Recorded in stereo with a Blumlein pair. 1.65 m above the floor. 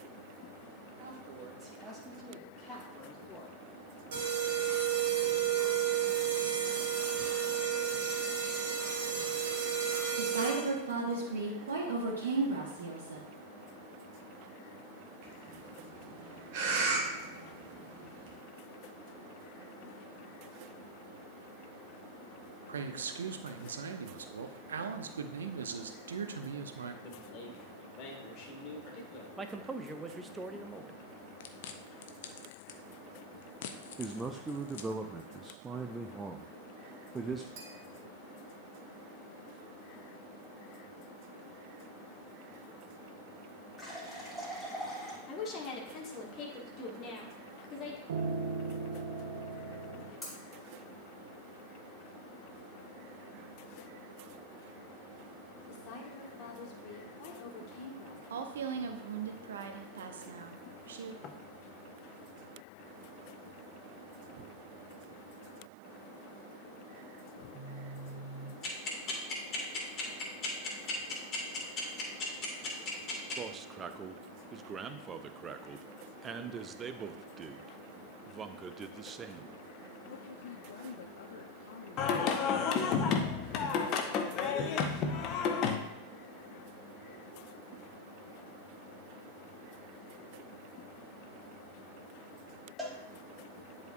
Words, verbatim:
Afterwards, he asked me to make a cat for his boy. The sight of her father's grief quite overcame Graciosa. Pray excuse my anxiety, Miss Wolf. Alan's good name is as dear to me as my lady. Thank her, she knew particularly. My composure was restored in a moment. His muscular development is finely honed, but his I wish I had a pencil and paper to do it now, because I feeling of wounded pride had passed now. She Frost crackled, his grandfather crackled, and as they both did, Vanka did the same.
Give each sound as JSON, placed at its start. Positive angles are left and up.
{"t": 1.0, "sound": "a man speaking", "azimuth_deg": -50, "distance_m": 1.5}
{"t": 4.1, "sound": "an alarm", "azimuth_deg": -55, "distance_m": 2.5}
{"t": 10.2, "sound": "a woman speaking", "azimuth_deg": -70, "distance_m": 2.0}
{"t": 15.2, "sound": "breathing", "azimuth_deg": -45, "distance_m": 1.3}
{"t": 22.7, "sound": "a man speaking", "azimuth_deg": -65, "distance_m": 0.7}
{"t": 27.0, "sound": "a man speaking", "azimuth_deg": 40, "distance_m": 1.7}
{"t": 29.4, "sound": "a man speaking", "azimuth_deg": -10, "distance_m": 0.7}
{"t": 31.4, "sound": "chewing", "azimuth_deg": 55, "distance_m": 0.6}
{"t": 34.0, "sound": "a man speaking", "azimuth_deg": -10, "distance_m": 0.5}
{"t": 37.6, "sound": "a bell", "azimuth_deg": -40, "distance_m": 3.0}
{"t": 43.8, "sound": "a running tap", "azimuth_deg": 0, "distance_m": 3.0}
{"t": 45.3, "sound": "a woman speaking", "azimuth_deg": 35, "distance_m": 1.4}
{"t": 48.1, "sound": "a piano", "azimuth_deg": -60, "distance_m": 0.8}
{"t": 50.2, "sound": "breaking glass", "azimuth_deg": 5, "distance_m": 2.5}
{"t": 55.7, "sound": "a woman speaking", "azimuth_deg": 40, "distance_m": 1.9}
{"t": 58.3, "sound": "a woman speaking", "azimuth_deg": -60, "distance_m": 0.9}
{"t": 61.2, "sound": "knocking", "azimuth_deg": 30, "distance_m": 0.6}
{"t": 67.3, "sound": "a phone buzzing", "azimuth_deg": -40, "distance_m": 3.5}
{"t": 68.6, "sound": "ticking", "azimuth_deg": 30, "distance_m": 2.5}
{"t": 73.4, "sound": "a man speaking", "azimuth_deg": -25, "distance_m": 0.6}
{"t": 80.1, "sound": "a woman speaking", "azimuth_deg": 60, "distance_m": 0.6}
{"t": 82.0, "sound": "singing", "azimuth_deg": 35, "distance_m": 0.8}
{"t": 92.8, "sound": "a cowbell", "azimuth_deg": -5, "distance_m": 1.5}